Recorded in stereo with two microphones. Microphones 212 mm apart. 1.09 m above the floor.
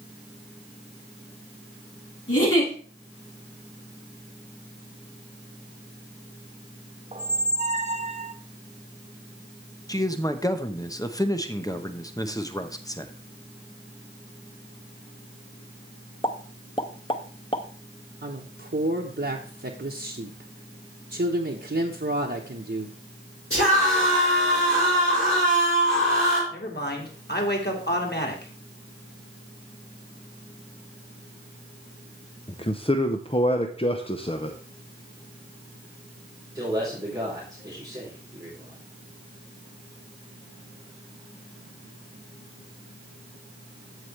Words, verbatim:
She is my governess, a finishing governess, Missus Rusk said. I'm a poor, black, feckless sheep. Children may claim for aught I can do. Never mind, I wake up automatic. Consider the poetic justice of it. Still less of the gods, as you say, you reply.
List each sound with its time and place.
2.3 s a giggle: 90° left, 7 m
7.1 s a squeak: 35° right (ahead or behind), 0.6 m
9.9 s a man speaking: 15° left (ahead or behind), 0.9 m
16.2 s a pop: 25° left (ahead or behind), 0.7 m
18.2 s a woman speaking: 60° right (ahead or behind), 1.0 m
23.5 s a scream: 80° left, 4.5 m
26.5 s a man speaking: 50° left (ahead or behind), 2 m
32.5 s a man speaking: 25° left (ahead or behind), 0.7 m
36.5 s a man speaking: 20° right (ahead or behind), 3.5 m